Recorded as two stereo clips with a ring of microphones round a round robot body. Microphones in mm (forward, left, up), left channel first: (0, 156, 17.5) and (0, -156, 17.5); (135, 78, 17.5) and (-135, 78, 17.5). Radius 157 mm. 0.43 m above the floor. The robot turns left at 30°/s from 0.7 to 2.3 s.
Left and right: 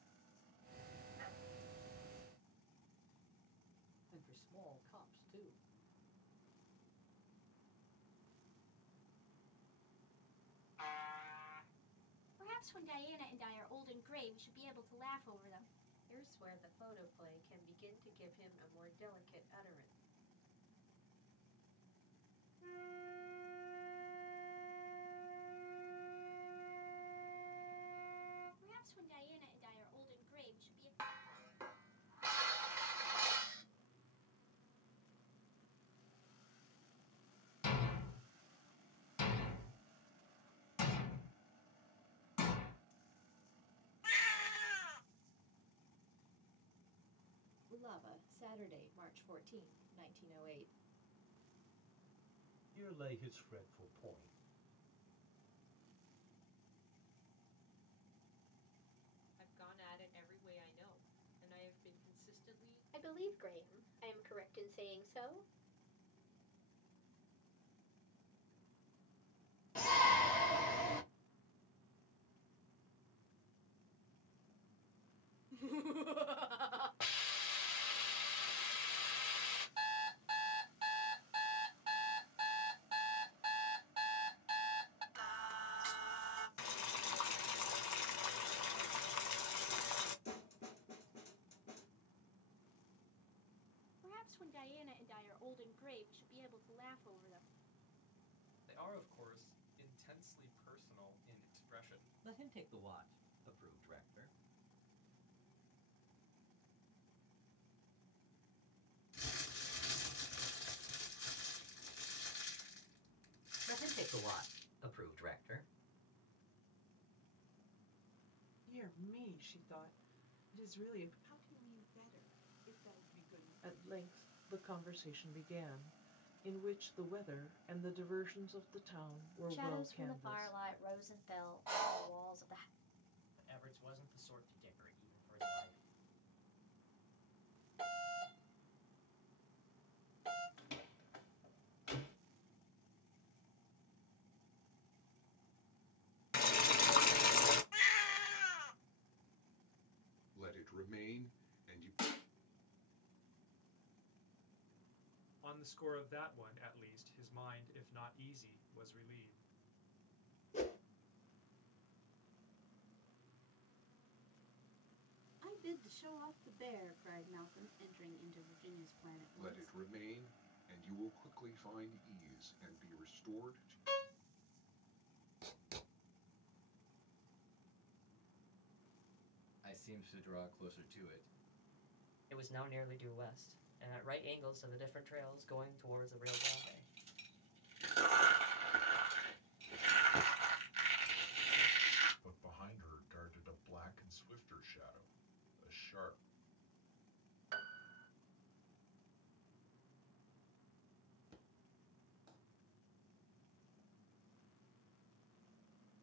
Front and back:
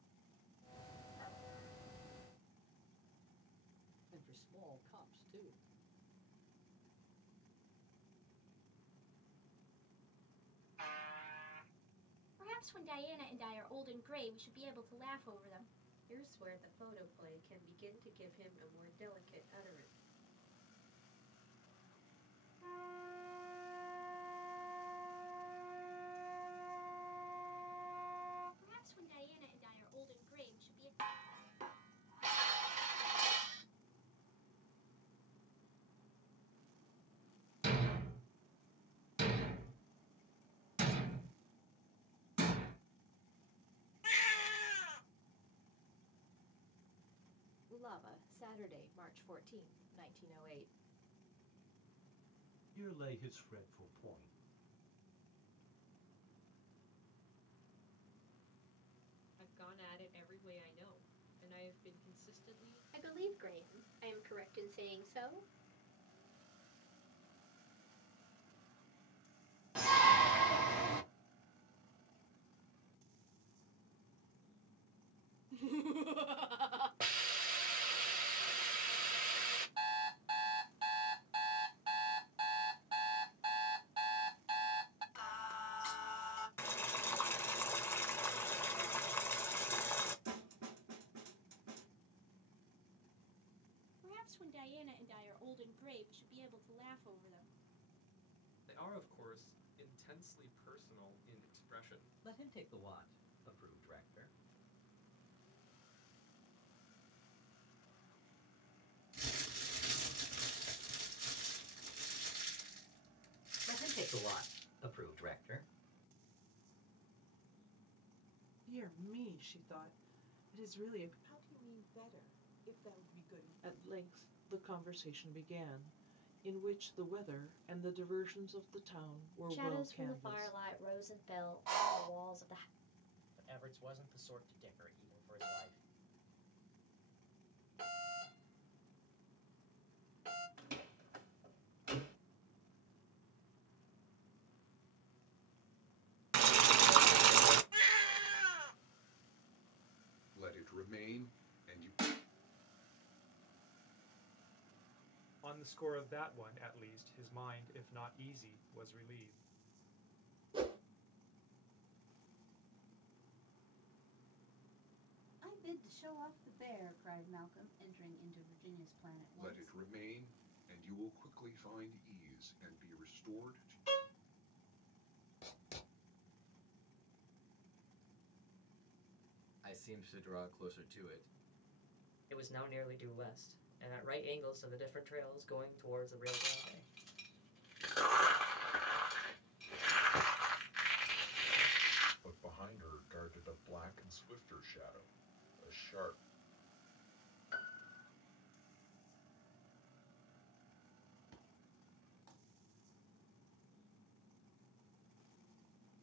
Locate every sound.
4.1 s a man speaking: 165° left, 1.3 m
10.8 s a buzzer: 125° left, 1.4 m
12.4 s a woman speaking: 95° left, 2.5 m
16.1 s a woman speaking: 125° left, 2.5 m
22.6 s a flute: 85° left, 0.8 m
28.6 s a woman speaking: 30° left, 1.6 m
31.0 s dishes clattering: 160° right, 0.7 m
37.6 s a thud: 120° left, 2.5 m
44.0 s a baby crying: 60° left, 1.0 m
47.7 s a woman speaking: 80° right, 0.7 m
52.8 s a man speaking: 5° right, 1.3 m
59.4 s a woman speaking: 50° left, 1.8 m
62.9 s a woman speaking: 150° left, 1.8 m
69.8 s a shout: 100° left, 1.1 m
75.5 s laughter: 160° right, 0.8 m
77.0 s a hiss: 120° left, 1.1 m
79.8 s an alarm clock: 135° right, 0.6 m
85.2 s singing: 40° right, 0.5 m
86.6 s boiling: 80° left, 0.8 m
90.2 s a snare drum: 160° left, 1.2 m
94.0 s a woman speaking: 165° left, 0.7 m
98.7 s a man speaking: 40° left, 1.5 m
102.2 s a man speaking: 55° right, 1.0 m
109.1 s crumpling: 125° left, 2.5 m
113.7 s a man speaking: 55° left, 2 m
118.7 s a woman speaking: 125° left, 1.5 m
121.2 s a woman speaking: 70° left, 1.4 m
123.6 s a woman speaking: 165° right, 0.9 m
129.5 s a woman speaking: 60° left, 1.2 m
131.7 s breathing: 175° right, 1.0 m
133.4 s a man speaking: 110° left, 2.5 m
135.4 s a doorbell: 145° right, 1.4 m
140.6 s a door slam: 125° left, 2 m
146.3 s boiling: 150° left, 0.5 m
147.7 s a baby crying: 110° left, 0.7 m
150.3 s a man speaking: 40° left, 1.1 m
152.0 s a snare drum: 115° left, 2.5 m
155.4 s a man speaking: 80° left, 1.3 m
160.5 s a whoosh: 130° left, 0.7 m
165.4 s a woman speaking: 110° right, 0.9 m
169.4 s a man speaking: straight behind, 1.3 m
173.9 s a violin: 55° left, 1.1 m
175.4 s writing: 55° right, 0.9 m
179.6 s a man speaking: 155° left, 1.8 m
182.3 s a man speaking: 40° left, 1.4 m
186.3 s a crack: 90° right, 1.0 m
192.2 s a man speaking: 70° left, 2 m
197.5 s a piano: 65° right, 0.5 m
201.3 s an explosion: 165° right, 1.2 m